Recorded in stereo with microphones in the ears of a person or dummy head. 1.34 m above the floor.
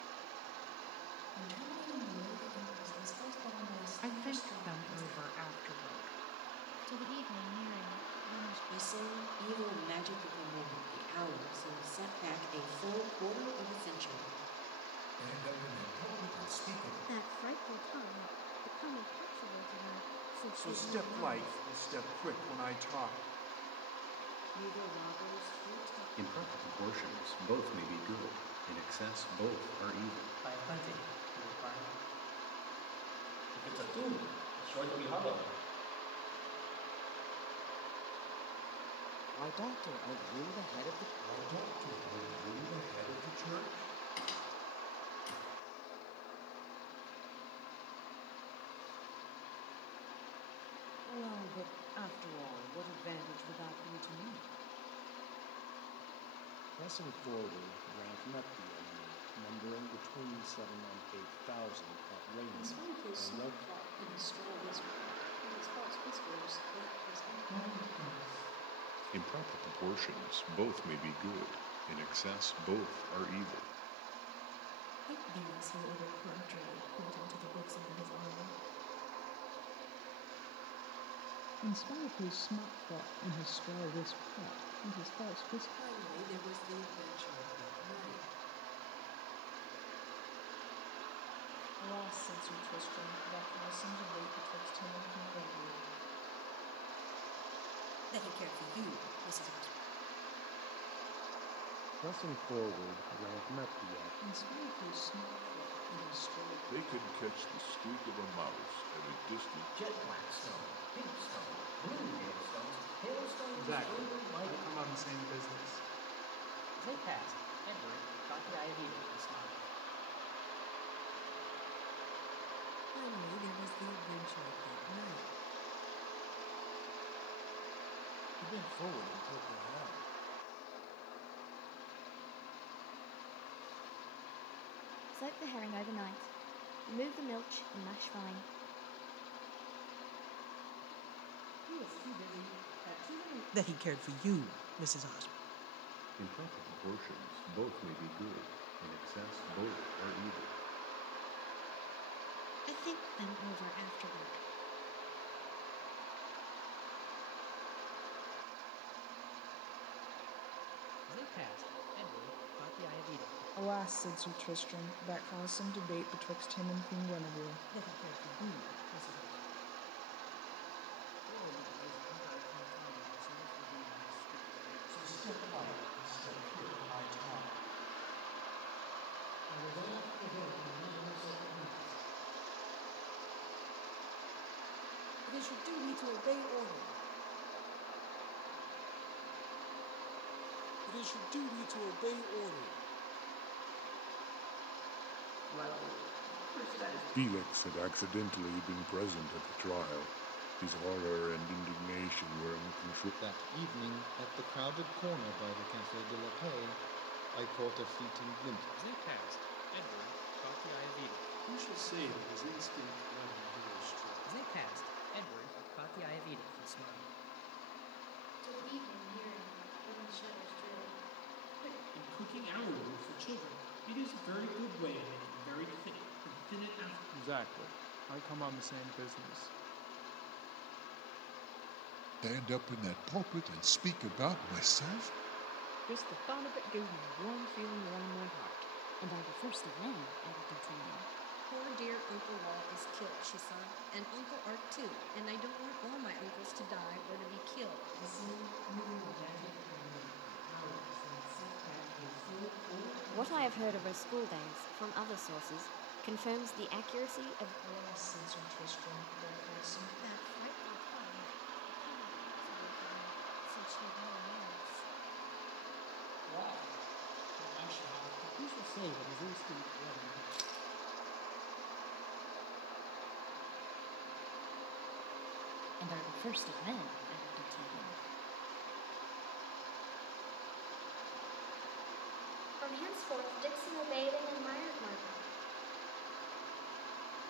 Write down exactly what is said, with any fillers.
And how many American impulse was felt upon by a I think them over afterward. To the evening nearing, the same evil magic of the moment, the hour, seemed set back a full quarter of a century. And under the total unspeakable. That frightful time, becoming petulant to her, since so step light and step quick when I talk. Neither robbers, in perfect proportions, both may be good. In excess, both are evil. By plenty, you require. If it's a tomb, it's sure to be hollow. Why, Doctor, aren't you the head of the church? Why, Doctor, aren't you the head of the church? Well, but after all, what advantage would that be to me? Pressing forward, Ralph met the enemy, numbering between seven and eight thousand at range, and led in his straw whisper, and his false whispers left his own. In proper proportions, both may be good. In excess, both are evil. Take these, he ordered peremptorily, pointing to the books under his arm. In spite of his smart thought and his straw whisper and his false whisper, finally there was the adventure of that night. Alas, said Sir Tristram, that there seems a weight betwixt him and King Gregory. That he cared for you, Missus Osborne. Pressing forward, Ralph met the act. In spite of his smart thought and his straw, they could catch the squeak of a mouse at a distance. Jet black stone, pink stone, blue hailstones, hailstones. Exactly. Might come on the same business. As they passed, Edward caught the eye of Edith and smiled. Finally, there was the adventure of that night. He bent forward and took her hand. Soak the herring overnight. Remove the milch and mash fine. He was too busy. That he cared for you, Missus Osborne. In proper proportions, both may be good. In excess, both are evil. I think them over afterward. As they passed, Edward caught the eye of Edith. Alas, said Sir Tristram, that caused some debate betwixt him and Queen Guinevere. That he cared for you, Missus Osborne. So step up and step quick when I talk. I will then have to go and leave myself at ease. It is your duty to obey order. It is your duty to obey order. Well, Felix had accidentally been present at the trial. His horror and indignation were uncontrollable. That evening, at the crowded corner by the Café de la Paix, I caught a fleeting glimpse. As they passed, Edward caught the eye of Edith. Who shall say that his instinct led him to those strokes? As they passed, Edward caught the eye of Edith and smiled. Till the evening nearing, when the shadows drilled. In cooking arrowroot for children, it is a very good way of making very thick and thin it out. Exactly. I come on the same business. Stand up in that pulpit and speak about myself? Just the thought of it gave me a warm feeling around my heart. And I the first of them, added D'Artagnan. Poor dear Uncle Walt is killed, she sighed, and Uncle Art too, and I don't want all my uncles to die or to be killed. The same evil magic What I have heard of her school days from other sources confirms the accuracy of Alas, said Sir Tristram, that person. That frightful time, since she had no manners. Why? I shall. Who shall say that his instinct led him? And are the first of men, added D'Artagnan. From henceforth, Dickson obeyed and admired Margaret.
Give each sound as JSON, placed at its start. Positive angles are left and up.
{"t": 1.4, "sound": "a woman speaking", "side_deg": -55, "distance_m": 9.0}
{"t": 4.0, "sound": "a woman speaking", "side_deg": -5, "distance_m": 1.4}
{"t": 6.9, "sound": "a woman speaking", "side_deg": -70, "distance_m": 1.3}
{"t": 8.7, "sound": "a woman speaking", "side_deg": -45, "distance_m": 3.5}
{"t": 15.2, "sound": "a man speaking", "side_deg": -65, "distance_m": 5.5}
{"t": 17.1, "sound": "a woman speaking", "side_deg": 65, "distance_m": 0.6}
{"t": 20.6, "sound": "a man speaking", "side_deg": -10, "distance_m": 3.0}
{"t": 24.6, "sound": "a woman speaking", "side_deg": 60, "distance_m": 2.5}
{"t": 26.2, "sound": "a man speaking", "side_deg": -60, "distance_m": 2.0}
{"t": 30.4, "sound": "a man speaking", "side_deg": -10, "distance_m": 7.5}
{"t": 33.5, "sound": "a man speaking", "side_deg": -5, "distance_m": 10.0}
{"t": 39.3, "sound": "a man speaking", "side_deg": 20, "distance_m": 1.3}
{"t": 41.2, "sound": "a man speaking", "side_deg": -65, "distance_m": 5.5}
{"t": 44.2, "sound": "a cupboard door", "side_deg": 50, "distance_m": 4.5}
{"t": 51.0, "sound": "a woman speaking", "side_deg": 15, "distance_m": 1.9}
{"t": 56.8, "sound": "a man speaking", "side_deg": 40, "distance_m": 1.4}
{"t": 62.5, "sound": "a woman speaking", "side_deg": -25, "distance_m": 4.0}
{"t": 67.5, "sound": "a man speaking", "side_deg": 10, "distance_m": 9.5}
{"t": 69.1, "sound": "a man speaking", "side_deg": -50, "distance_m": 1.1}
{"t": 75.1, "sound": "a woman speaking", "side_deg": -80, "distance_m": 2.0}
{"t": 81.6, "sound": "a woman speaking", "side_deg": 35, "distance_m": 0.8}
{"t": 85.8, "sound": "a woman speaking", "side_deg": -70, "distance_m": 3.0}
{"t": 91.8, "sound": "a woman speaking", "side_deg": 25, "distance_m": 2.5}
{"t": 98.1, "sound": "a woman speaking", "side_deg": -80, "distance_m": 2.0}
{"t": 102.0, "sound": "a man speaking", "side_deg": -10, "distance_m": 0.7}
{"t": 104.2, "sound": "a woman speaking", "side_deg": 60, "distance_m": 2.5}
{"t": 106.7, "sound": "a man speaking", "side_deg": -20, "distance_m": 1.6}
{"t": 109.8, "sound": "a man speaking", "side_deg": -5, "distance_m": 6.5}
{"t": 113.5, "sound": "a woman speaking", "side_deg": -15, "distance_m": 3.5}
{"t": 116.8, "sound": "a man speaking", "side_deg": -20, "distance_m": 2.5}
{"t": 122.9, "sound": "a woman speaking", "side_deg": 55, "distance_m": 1.3}
{"t": 128.4, "sound": "a man speaking", "side_deg": 25, "distance_m": 1.6}
{"t": 135.1, "sound": "a woman speaking", "side_deg": 10, "distance_m": 0.5}
{"t": 141.7, "sound": "a woman speaking", "side_deg": -50, "distance_m": 3.0}
{"t": 143.5, "sound": "a woman speaking", "side_deg": -65, "distance_m": 0.6}
{"t": 146.2, "sound": "a man speaking", "side_deg": -65, "distance_m": 1.4}
{"t": 152.7, "sound": "a woman speaking", "side_deg": 40, "distance_m": 1.3}
{"t": 161.1, "sound": "a man speaking", "side_deg": -80, "distance_m": 0.8}
{"t": 163.6, "sound": "a woman speaking", "side_deg": 5, "distance_m": 0.9}
{"t": 167.7, "sound": "a woman speaking", "side_deg": 65, "distance_m": 1.5}
{"t": 171.3, "sound": "a woman speaking", "side_deg": 65, "distance_m": 2.0}
{"t": 174.9, "sound": "a man speaking", "side_deg": -25, "distance_m": 8.5}
{"t": 179.5, "sound": "a man speaking", "side_deg": 35, "distance_m": 5.5}
{"t": 185.3, "sound": "a man speaking", "side_deg": -75, "distance_m": 2.0}
{"t": 190.9, "sound": "a man speaking", "side_deg": 30, "distance_m": 0.6}
{"t": 195.5, "sound": "a man speaking", "side_deg": 10, "distance_m": 9.5}
{"t": 197.2, "sound": "a man speaking", "side_deg": 10, "distance_m": 0.5}
{"t": 203.2, "sound": "a man speaking", "side_deg": -25, "distance_m": 1.3}
{"t": 208.8, "sound": "a man speaking", "side_deg": 65, "distance_m": 0.9}
{"t": 211.5, "sound": "a man speaking", "side_deg": -85, "distance_m": 3.0}
{"t": 214.3, "sound": "a man speaking", "side_deg": 55, "distance_m": 1.3}
{"t": 218.4, "sound": "a woman speaking", "side_deg": 55, "distance_m": 5.0}
{"t": 221.9, "sound": "a man speaking", "side_deg": 85, "distance_m": 2.5}
{"t": 227.1, "sound": "a woman speaking", "side_deg": -25, "distance_m": 0.8}
{"t": 232.2, "sound": "a man speaking", "side_deg": -20, "distance_m": 0.6}
{"t": 235.9, "sound": "a woman speaking", "side_deg": -10, "distance_m": 0.7}
{"t": 239.0, "sound": "a woman speaking", "side_deg": 25, "distance_m": 0.5}
{"t": 241.5, "sound": "a woman speaking", "side_deg": -45, "distance_m": 2.0}
{"t": 247.9, "sound": "a woman speaking", "side_deg": 50, "distance_m": 9.0}
{"t": 253.1, "sound": "a woman speaking", "side_deg": -35, "distance_m": 0.6}
{"t": 257.6, "sound": "a woman speaking", "side_deg": -35, "distance_m": 5.5}
{"t": 260.0, "sound": "a woman speaking", "side_deg": 60, "distance_m": 1.0}
{"t": 266.3, "sound": "a man speaking", "side_deg": -45, "distance_m": 7.5}
{"t": 268.4, "sound": "a man speaking", "side_deg": 20, "distance_m": 1.4}
{"t": 270.3, "sound": "scissors", "side_deg": -5, "distance_m": 1.4}
{"t": 275.8, "sound": "a woman speaking", "side_deg": -10, "distance_m": 2.0}
{"t": 282.6, "sound": "a woman speaking", "side_deg": -10, "distance_m": 4.0}